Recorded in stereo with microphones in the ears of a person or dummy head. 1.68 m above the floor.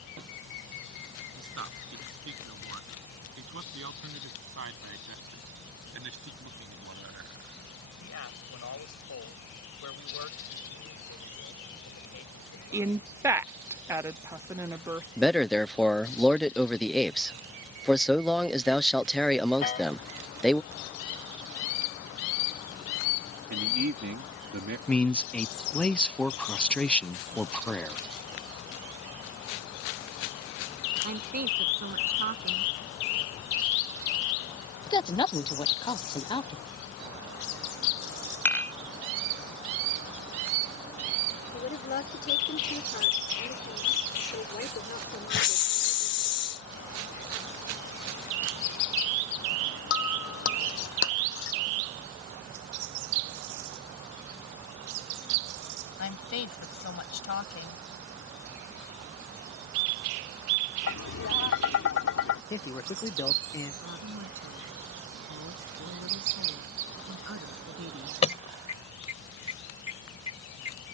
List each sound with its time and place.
1.4 s a man speaking: 80° right; by 7.3 s 85° right
8.0 s a man speaking: 80° left
12.7 s a woman speaking: 15° right (ahead or behind)
15.2 s a man speaking: centre (ahead or behind)
19.6 s a piano: 40° left (ahead or behind)
23.5 s a man speaking: 55° right (ahead or behind)
24.9 s a man speaking: centre (ahead or behind)
31.0 s a woman speaking: 45° right (ahead or behind)
34.9 s a woman speaking: 20° left (ahead or behind)
38.5 s dishes clattering: 10° left (ahead or behind)
41.5 s a woman speaking: 50° left (ahead or behind)
45.3 s a hiss: 60° left (ahead or behind)
49.9 s breaking glass: 75° left (ahead or behind)
56.0 s a woman speaking: 85° left
60.9 s tapping: 75° left (ahead or behind)
62.5 s a man speaking: 15° left (ahead or behind)
63.8 s a woman speaking: 80° right
68.2 s an alarm: 35° left (ahead or behind)